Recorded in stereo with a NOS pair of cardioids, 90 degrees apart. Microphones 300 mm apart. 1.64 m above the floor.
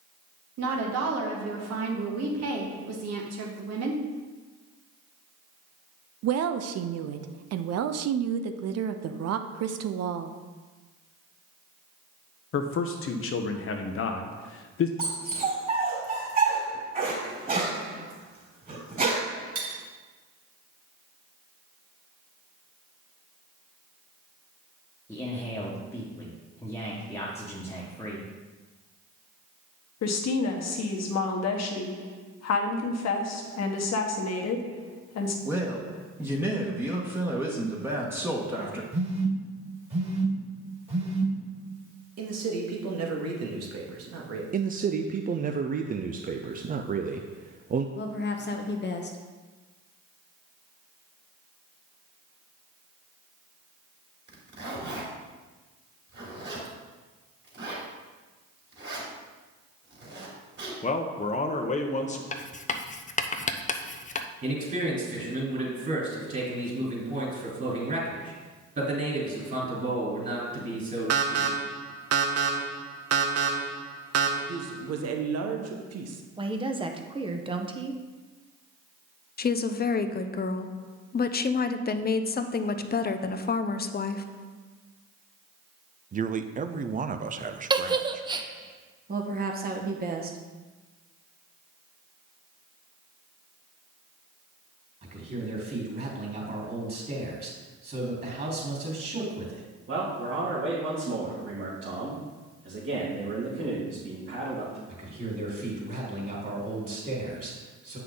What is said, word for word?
"Not a dollar of your fine will we pay," was the answer of the women. Well she knew it, and well she knew the glitter of the rock crystal wall. Her first two children having died, this... He inhaled deeply and yanked the oxygen tank free. Christina seized Monaldeschi, had him confessed and assassinated, and... Well, you know, the young fellow isn't a bad sort after... In the city, people never read the newspapers, not really. In the city, people never read the newspapers, not really. Oh. Well, perhaps that would be best. Well, we're on our way once. Inexperienced fishermen would at first have taken these moving points for floating wreckage, but the natives of Fontevaux were not to be so... This was a large piece. Why, he does act queer, don't he? She is a very good girl, but she might have been made something much better than a farmer's wife. Nearly every one of us had a scratch. Well, perhaps that would be best. I could hear their feet rattling up our old stairs, so that the house must have shook with it. Well, we're on our way once more, remarked Tom, as again they were in the canoes being paddled up. I could hear their feet rattling up our old stairs, so...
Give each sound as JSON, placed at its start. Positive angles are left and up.
{"t": 0.6, "sound": "a woman speaking", "azimuth_deg": -65, "distance_m": 2.0}
{"t": 6.2, "sound": "a woman speaking", "azimuth_deg": -65, "distance_m": 0.8}
{"t": 12.5, "sound": "a man speaking", "azimuth_deg": 50, "distance_m": 0.9}
{"t": 15.0, "sound": "a dog barking", "azimuth_deg": -30, "distance_m": 4.0}
{"t": 19.6, "sound": "cutlery clinking", "azimuth_deg": -60, "distance_m": 2.5}
{"t": 25.1, "sound": "a man speaking", "azimuth_deg": 10, "distance_m": 1.4}
{"t": 30.0, "sound": "a woman speaking", "azimuth_deg": 65, "distance_m": 1.4}
{"t": 35.5, "sound": "a man speaking", "azimuth_deg": -10, "distance_m": 1.5}
{"t": 38.9, "sound": "a phone buzzing", "azimuth_deg": -20, "distance_m": 2.5}
{"t": 42.2, "sound": "a man speaking", "azimuth_deg": -70, "distance_m": 1.8}
{"t": 44.5, "sound": "a man speaking", "azimuth_deg": -30, "distance_m": 0.6}
{"t": 48.0, "sound": "a woman speaking", "azimuth_deg": 40, "distance_m": 0.8}
{"t": 54.3, "sound": "a zipper", "azimuth_deg": -40, "distance_m": 4.0}
{"t": 60.8, "sound": "a man speaking", "azimuth_deg": 25, "distance_m": 1.0}
{"t": 62.3, "sound": "writing", "azimuth_deg": 25, "distance_m": 0.7}
{"t": 64.4, "sound": "a man speaking", "azimuth_deg": -30, "distance_m": 4.0}
{"t": 71.1, "sound": "an alarm", "azimuth_deg": -60, "distance_m": 1.4}
{"t": 74.4, "sound": "a woman speaking", "azimuth_deg": -60, "distance_m": 1.1}
{"t": 76.4, "sound": "a woman speaking", "azimuth_deg": -20, "distance_m": 1.1}
{"t": 79.4, "sound": "a woman speaking", "azimuth_deg": 35, "distance_m": 0.7}
{"t": 86.1, "sound": "a man speaking", "azimuth_deg": -30, "distance_m": 0.6}
{"t": 87.7, "sound": "a giggle", "azimuth_deg": -15, "distance_m": 0.6}
{"t": 89.1, "sound": "a woman speaking", "azimuth_deg": -35, "distance_m": 1.5}
{"t": 95.0, "sound": "a man speaking", "azimuth_deg": -30, "distance_m": 4.0}
{"t": 99.9, "sound": "a man speaking", "azimuth_deg": -45, "distance_m": 2.5}
{"t": 104.9, "sound": "a man speaking", "azimuth_deg": -30, "distance_m": 4.0}